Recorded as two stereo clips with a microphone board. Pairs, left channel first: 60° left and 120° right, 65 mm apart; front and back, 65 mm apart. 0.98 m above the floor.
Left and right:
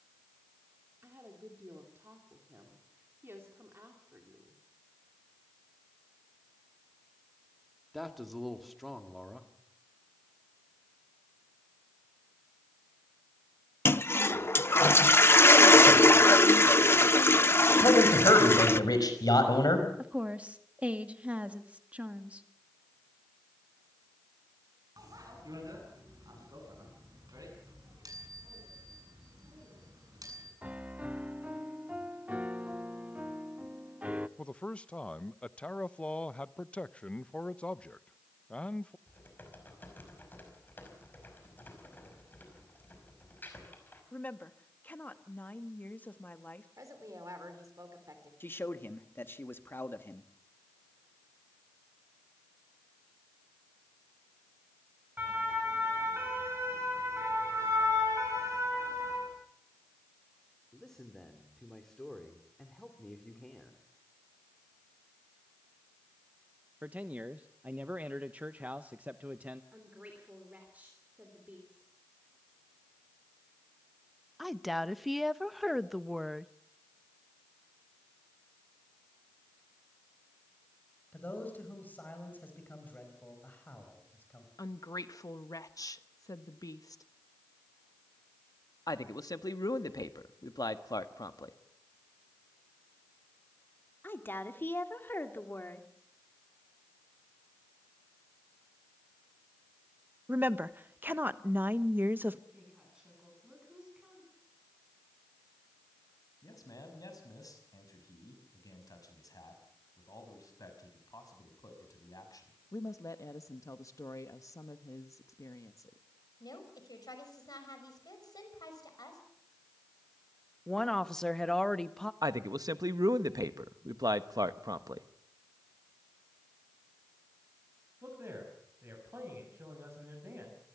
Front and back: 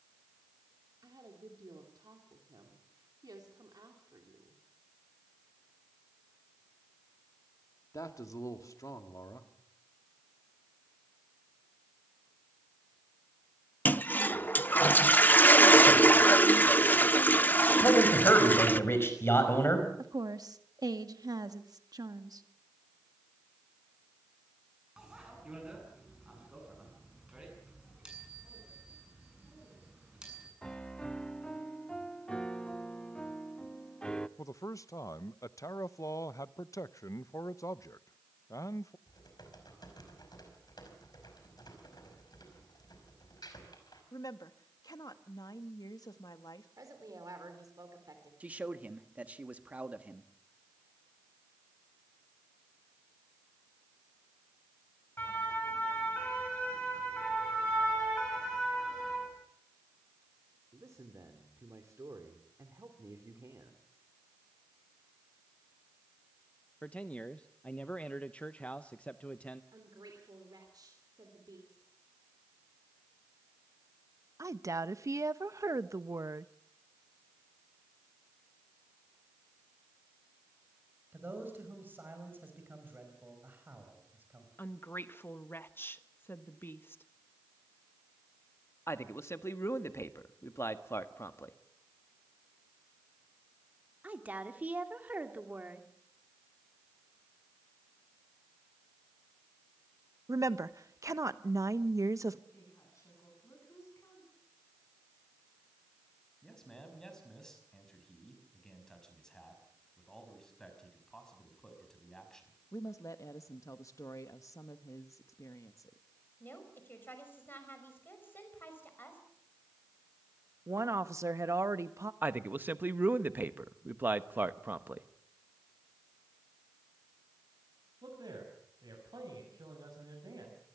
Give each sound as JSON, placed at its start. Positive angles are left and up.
{"t": 1.0, "sound": "a woman speaking", "azimuth_deg": -170, "distance_m": 3.0}
{"t": 7.9, "sound": "a man speaking", "azimuth_deg": -30, "distance_m": 2.0}
{"t": 13.8, "sound": "a toilet flushing", "azimuth_deg": 45, "distance_m": 0.6}
{"t": 17.8, "sound": "a man speaking", "azimuth_deg": 55, "distance_m": 5.0}
{"t": 20.0, "sound": "a woman speaking", "azimuth_deg": 170, "distance_m": 1.6}
{"t": 25.0, "sound": "a bicycle bell", "azimuth_deg": -100, "distance_m": 8.0}
{"t": 30.6, "sound": "a piano", "azimuth_deg": -70, "distance_m": 0.6}
{"t": 34.4, "sound": "a man speaking", "azimuth_deg": -10, "distance_m": 0.5}
{"t": 39.1, "sound": "typing on a keyboard", "azimuth_deg": 0, "distance_m": 5.0}
{"t": 44.1, "sound": "a woman speaking", "azimuth_deg": -5, "distance_m": 1.3}
{"t": 46.8, "sound": "a woman speaking", "azimuth_deg": -155, "distance_m": 4.0}
{"t": 48.4, "sound": "a man speaking", "azimuth_deg": 115, "distance_m": 1.4}
{"t": 55.2, "sound": "a siren", "azimuth_deg": -60, "distance_m": 8.5}
{"t": 60.7, "sound": "a man speaking", "azimuth_deg": 140, "distance_m": 2.5}
{"t": 66.8, "sound": "a man speaking", "azimuth_deg": -65, "distance_m": 0.7}
{"t": 69.7, "sound": "a woman speaking", "azimuth_deg": 175, "distance_m": 3.0}
{"t": 74.4, "sound": "a woman speaking", "azimuth_deg": 150, "distance_m": 0.8}
{"t": 81.1, "sound": "a man speaking", "azimuth_deg": 120, "distance_m": 5.0}
{"t": 84.6, "sound": "a woman speaking", "azimuth_deg": 50, "distance_m": 1.2}
{"t": 88.9, "sound": "a man speaking", "azimuth_deg": 45, "distance_m": 1.3}
{"t": 94.0, "sound": "a woman speaking", "azimuth_deg": 115, "distance_m": 2.0}
{"t": 100.3, "sound": "a woman speaking", "azimuth_deg": -170, "distance_m": 1.0}
{"t": 102.5, "sound": "a woman speaking", "azimuth_deg": -45, "distance_m": 9.5}
{"t": 106.4, "sound": "a man speaking", "azimuth_deg": 80, "distance_m": 5.5}
{"t": 112.7, "sound": "a woman speaking", "azimuth_deg": 30, "distance_m": 1.2}
{"t": 116.4, "sound": "a woman speaking", "azimuth_deg": 60, "distance_m": 5.5}
{"t": 120.7, "sound": "a woman speaking", "azimuth_deg": 140, "distance_m": 0.9}
{"t": 122.2, "sound": "a man speaking", "azimuth_deg": -120, "distance_m": 0.9}
{"t": 128.0, "sound": "a man speaking", "azimuth_deg": -175, "distance_m": 6.0}